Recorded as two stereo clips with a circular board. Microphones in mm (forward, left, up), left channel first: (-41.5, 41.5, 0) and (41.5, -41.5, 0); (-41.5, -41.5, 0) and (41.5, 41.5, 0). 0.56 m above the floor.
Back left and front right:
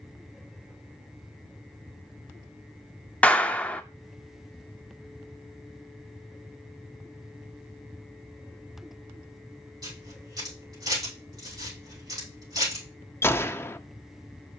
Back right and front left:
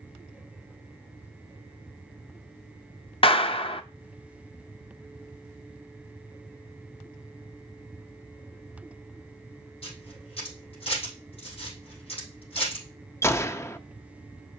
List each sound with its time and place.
3.2 s a clap: 150° right, 0.6 m
9.8 s a camera shutter: 100° right, 6 m
13.2 s a gunshot: straight behind, 0.5 m